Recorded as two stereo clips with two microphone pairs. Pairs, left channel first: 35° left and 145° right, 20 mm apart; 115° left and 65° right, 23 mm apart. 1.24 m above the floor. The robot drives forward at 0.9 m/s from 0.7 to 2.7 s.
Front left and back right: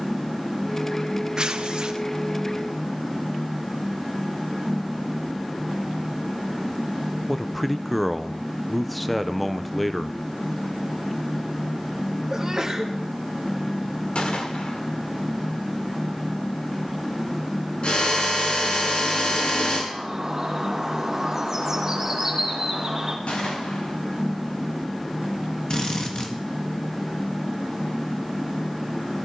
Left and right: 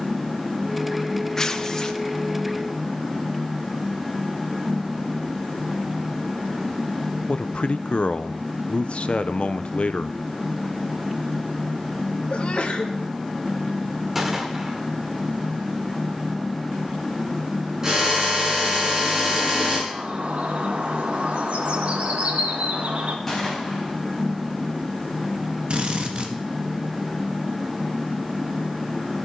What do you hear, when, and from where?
1.4 s tearing paper: 175° right, 0.5 m; by 2.0 s straight behind, 1.0 m
7.3 s a man speaking: 125° left, 0.5 m
12.3 s a sneeze: 155° left, 1.6 m
14.2 s a gunshot: 10° left, 1.7 m
17.8 s a drill: 5° left, 5.5 m
19.9 s a bird: 80° right, 2.0 m
23.3 s a gunshot: 40° left, 5 m
25.7 s a drill: 20° right, 1.5 m